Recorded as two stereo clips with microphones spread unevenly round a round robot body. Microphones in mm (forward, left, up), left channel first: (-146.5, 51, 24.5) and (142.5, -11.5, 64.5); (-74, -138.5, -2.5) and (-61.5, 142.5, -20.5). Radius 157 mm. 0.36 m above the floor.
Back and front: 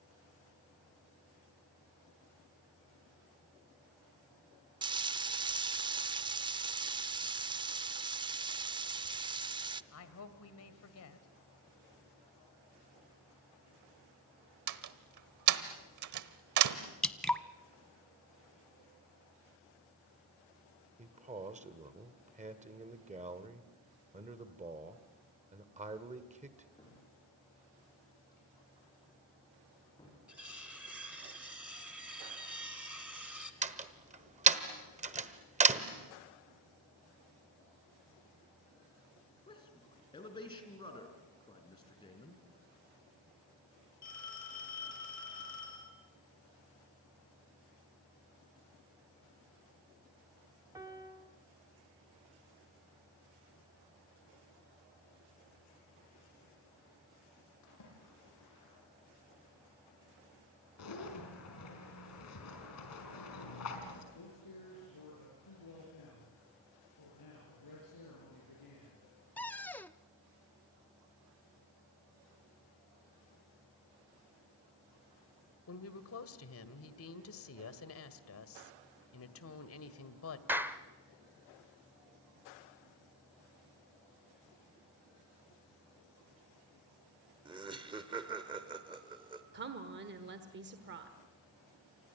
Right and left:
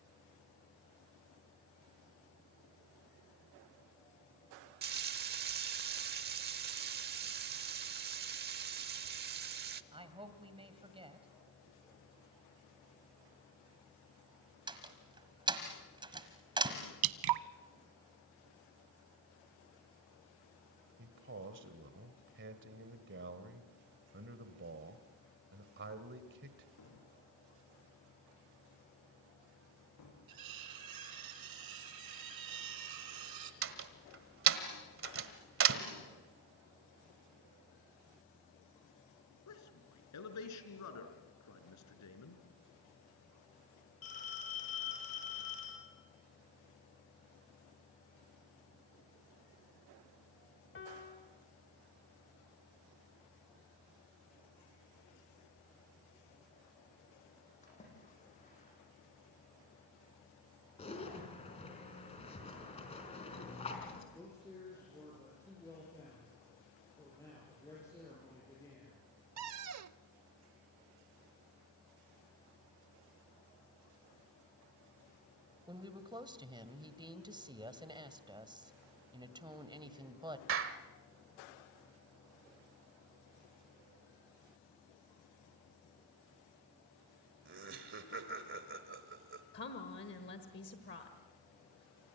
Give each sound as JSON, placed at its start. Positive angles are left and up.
{"t": 4.8, "sound": "frying", "azimuth_deg": 65, "distance_m": 0.6}
{"t": 9.9, "sound": "a man speaking", "azimuth_deg": 155, "distance_m": 2.0}
{"t": 14.7, "sound": "a door slam", "azimuth_deg": 15, "distance_m": 1.3}
{"t": 17.0, "sound": "dripping", "azimuth_deg": 80, "distance_m": 0.8}
{"t": 21.0, "sound": "a man speaking", "azimuth_deg": 55, "distance_m": 1.5}
{"t": 26.8, "sound": "a cupboard door", "azimuth_deg": -115, "distance_m": 9.0}
{"t": 30.3, "sound": "cutlery clinking", "azimuth_deg": 75, "distance_m": 1.9}
{"t": 33.6, "sound": "a door slam", "azimuth_deg": 55, "distance_m": 1.4}
{"t": 39.5, "sound": "a man speaking", "azimuth_deg": -115, "distance_m": 4.0}
{"t": 44.0, "sound": "a phone ringing", "azimuth_deg": -130, "distance_m": 6.0}
{"t": 50.8, "sound": "a piano", "azimuth_deg": -95, "distance_m": 1.4}
{"t": 57.6, "sound": "a splash", "azimuth_deg": -160, "distance_m": 9.0}
{"t": 60.8, "sound": "a zipper", "azimuth_deg": -160, "distance_m": 5.0}
{"t": 64.1, "sound": "a man speaking", "azimuth_deg": -175, "distance_m": 7.5}
{"t": 69.4, "sound": "a cupboard door", "azimuth_deg": 90, "distance_m": 0.6}
{"t": 75.7, "sound": "a woman speaking", "azimuth_deg": 155, "distance_m": 1.9}
{"t": 80.5, "sound": "a clap", "azimuth_deg": 75, "distance_m": 1.1}
{"t": 87.5, "sound": "laughter", "azimuth_deg": 65, "distance_m": 1.3}
{"t": 89.5, "sound": "a woman speaking", "azimuth_deg": -55, "distance_m": 1.5}